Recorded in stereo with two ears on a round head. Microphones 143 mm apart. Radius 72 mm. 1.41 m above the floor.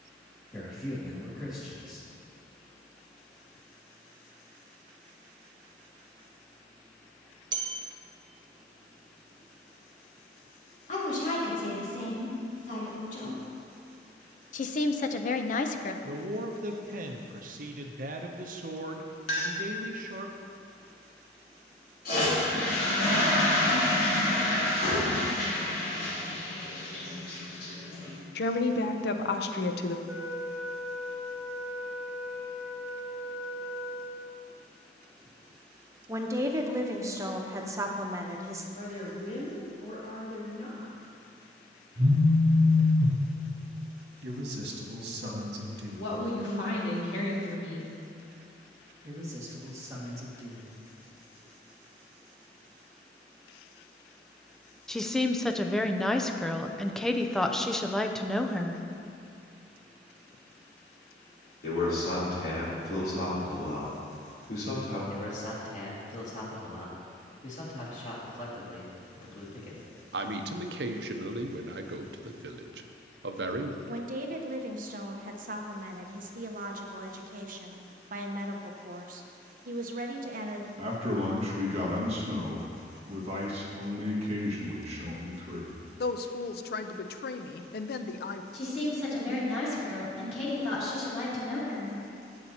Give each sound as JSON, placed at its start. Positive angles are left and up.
{"t": 0.5, "sound": "a man speaking", "side_deg": 20, "distance_m": 1.9}
{"t": 7.5, "sound": "a bell", "side_deg": -25, "distance_m": 1.0}
{"t": 10.9, "sound": "a woman speaking", "side_deg": 50, "distance_m": 2.0}
{"t": 14.5, "sound": "a woman speaking", "side_deg": 50, "distance_m": 0.6}
{"t": 16.0, "sound": "a man speaking", "side_deg": -50, "distance_m": 0.6}
{"t": 19.3, "sound": "a clink", "side_deg": 75, "distance_m": 2.0}
{"t": 22.1, "sound": "a toilet flushing", "side_deg": 60, "distance_m": 3.5}
{"t": 28.4, "sound": "a woman speaking", "side_deg": 70, "distance_m": 0.7}
{"t": 30.1, "sound": "a flute", "side_deg": -15, "distance_m": 1.7}
{"t": 36.1, "sound": "a woman speaking", "side_deg": -20, "distance_m": 0.8}
{"t": 38.8, "sound": "a woman speaking", "side_deg": 45, "distance_m": 3.0}
{"t": 42.0, "sound": "a phone buzzing", "side_deg": -35, "distance_m": 3.0}
{"t": 44.2, "sound": "a man speaking", "side_deg": -75, "distance_m": 1.6}
{"t": 45.9, "sound": "a woman speaking", "side_deg": 75, "distance_m": 2.5}
{"t": 49.0, "sound": "a man speaking", "side_deg": -20, "distance_m": 1.9}
{"t": 54.9, "sound": "a woman speaking", "side_deg": 5, "distance_m": 0.5}
{"t": 61.6, "sound": "a man speaking", "side_deg": 70, "distance_m": 3.5}
{"t": 65.1, "sound": "a man speaking", "side_deg": 45, "distance_m": 2.0}
{"t": 70.1, "sound": "a man speaking", "side_deg": -65, "distance_m": 0.6}
{"t": 73.9, "sound": "a woman speaking", "side_deg": -55, "distance_m": 0.9}
{"t": 80.8, "sound": "a man speaking", "side_deg": -40, "distance_m": 1.7}
{"t": 86.0, "sound": "a woman speaking", "side_deg": 65, "distance_m": 0.5}
{"t": 88.5, "sound": "a woman speaking", "side_deg": 40, "distance_m": 2.5}